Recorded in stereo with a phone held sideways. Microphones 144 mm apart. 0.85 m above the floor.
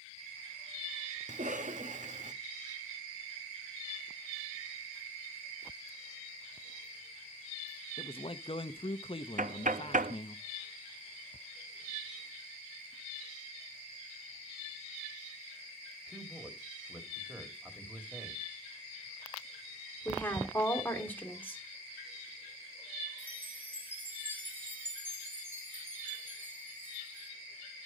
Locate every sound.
1.3 s a cough: 70° right (ahead or behind), 1.0 m
8.0 s a man speaking: 40° left (ahead or behind), 0.6 m
9.4 s knocking: 75° right (ahead or behind), 0.6 m
16.1 s a man speaking: 15° right (ahead or behind), 1.5 m
20.1 s a woman speaking: 15° left (ahead or behind), 2 m
23.2 s a chime: 15° right (ahead or behind), 2 m